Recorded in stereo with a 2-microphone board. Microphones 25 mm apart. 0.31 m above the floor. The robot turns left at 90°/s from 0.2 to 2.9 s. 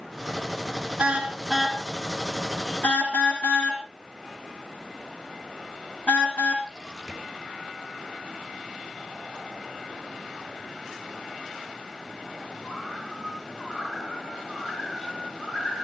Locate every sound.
1.0 s a car horn: 60° right (ahead or behind), 5.5 m; by 6.6 s 65° left (ahead or behind), 5.5 m
6.7 s a splash: 5° right (ahead or behind), 5.5 m
12.6 s a bird: 55° left (ahead or behind), 9 m